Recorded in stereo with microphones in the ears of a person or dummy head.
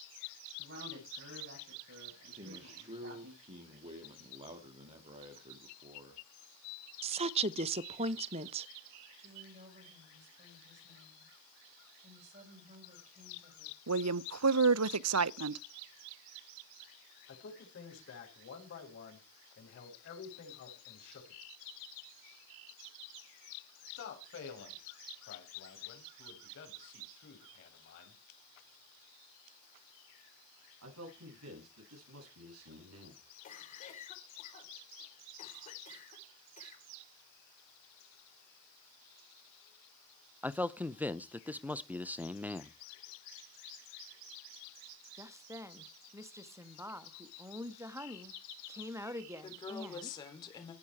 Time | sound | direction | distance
0.6 | a man speaking | 65° right (ahead or behind) | 7.5 m
2.3 | a man speaking | 30° right (ahead or behind) | 2 m
7.0 | a woman speaking | 35° right (ahead or behind) | 0.8 m
9.2 | a woman speaking | 40° right (ahead or behind) | 5.5 m
13.9 | a woman speaking | 85° right | 0.6 m
17.3 | a man speaking | 70° left (ahead or behind) | 7.5 m
24.0 | a man speaking | 65° left (ahead or behind) | 6 m
30.8 | a man speaking | 90° right | 7.5 m
33.4 | a cough | 45° left (ahead or behind) | 4 m
40.4 | a man speaking | 5° right (ahead or behind) | 0.8 m
45.2 | a woman speaking | 10° right (ahead or behind) | 1.4 m
49.4 | a woman speaking | 20° left (ahead or behind) | 3.5 m